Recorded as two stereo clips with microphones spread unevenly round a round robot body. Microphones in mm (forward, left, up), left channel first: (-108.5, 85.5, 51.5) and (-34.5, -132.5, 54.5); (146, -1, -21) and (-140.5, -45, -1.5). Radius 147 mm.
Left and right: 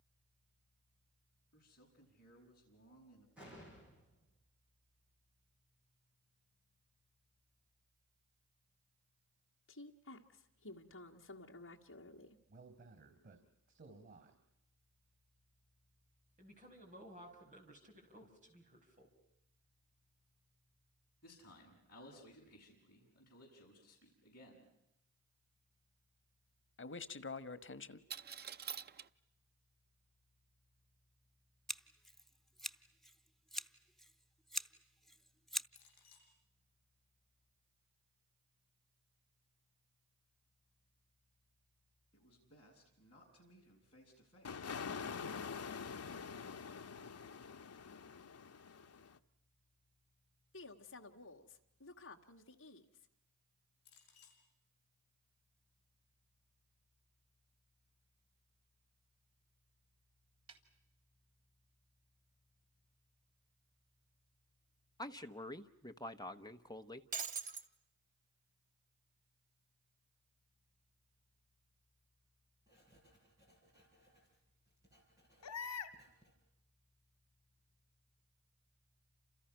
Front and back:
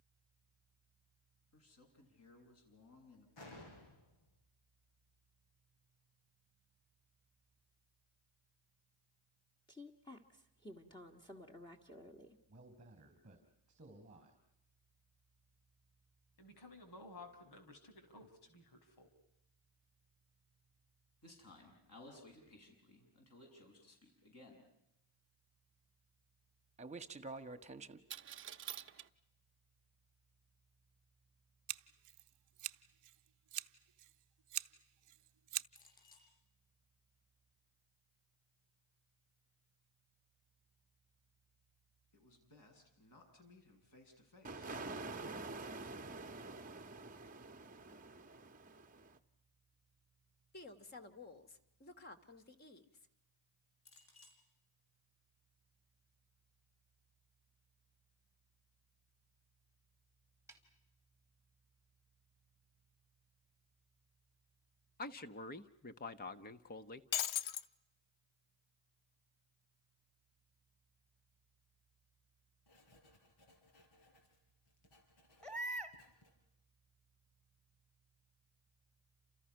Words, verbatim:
Her silken hair was long and appealing. T X, he went on somewhat oracularly. Well battered, but still alive. In becoming a Mohawk, the members took an oath to be hurtful. This time, Alice waited patiently until it chose to speak again. I wish to draw your attention. It was best not to meet him face to face. Feel the cellar walls. Look up under the eaves. I should worry, replied Ogden coldly.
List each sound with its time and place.
1.5 s a man speaking: 50° left, 7.5 m
3.4 s an explosion: 15° left, 6 m
9.7 s a woman speaking: 80° left, 1.7 m
12.5 s a man speaking: 105° right, 4 m
16.4 s a woman speaking: 5° right, 5 m
21.2 s a man speaking: 50° left, 7 m
26.8 s a man speaking: 120° left, 1.3 m
28.1 s a dropped coin: 120° right, 0.9 m
31.7 s scissors: 160° right, 0.8 m
35.7 s a clink: 85° left, 7.5 m
42.1 s a man speaking: 35° left, 8.5 m
44.5 s an explosion: 125° left, 0.8 m
50.5 s a woman speaking: 65° left, 1.8 m
53.9 s a clink: 55° left, 5.5 m
60.5 s a snare drum: 90° right, 4.5 m
65.0 s a man speaking: 45° left, 1.0 m
67.1 s breaking glass: 10° right, 0.9 m
72.7 s writing: 10° left, 5.5 m
75.4 s a baby crying: 95° left, 2 m